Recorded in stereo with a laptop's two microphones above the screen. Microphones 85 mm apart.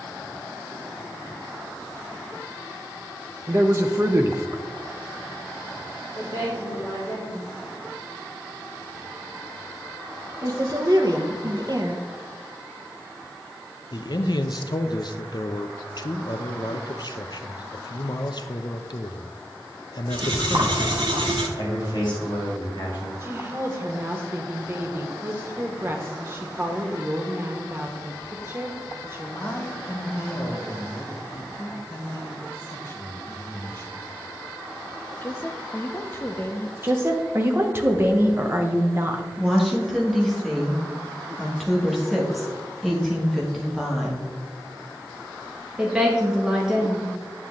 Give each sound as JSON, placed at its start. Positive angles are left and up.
{"t": 3.5, "sound": "a man speaking", "side_deg": -35, "distance_m": 0.7}
{"t": 6.2, "sound": "a woman speaking", "side_deg": 45, "distance_m": 3.0}
{"t": 10.4, "sound": "a woman speaking", "side_deg": -50, "distance_m": 1.0}
{"t": 13.9, "sound": "a man speaking", "side_deg": 55, "distance_m": 0.6}
{"t": 20.1, "sound": "cutlery clinking", "side_deg": -80, "distance_m": 1.3}
{"t": 21.6, "sound": "a man speaking", "side_deg": 65, "distance_m": 2.0}
{"t": 23.2, "sound": "a woman speaking", "side_deg": -30, "distance_m": 1.4}
{"t": 29.4, "sound": "a man speaking", "side_deg": 25, "distance_m": 1.0}
{"t": 35.2, "sound": "a woman speaking", "side_deg": 20, "distance_m": 0.6}
{"t": 36.8, "sound": "a woman speaking", "side_deg": -30, "distance_m": 0.8}
{"t": 39.4, "sound": "a woman speaking", "side_deg": 0, "distance_m": 1.4}
{"t": 45.8, "sound": "a woman speaking", "side_deg": -10, "distance_m": 1.0}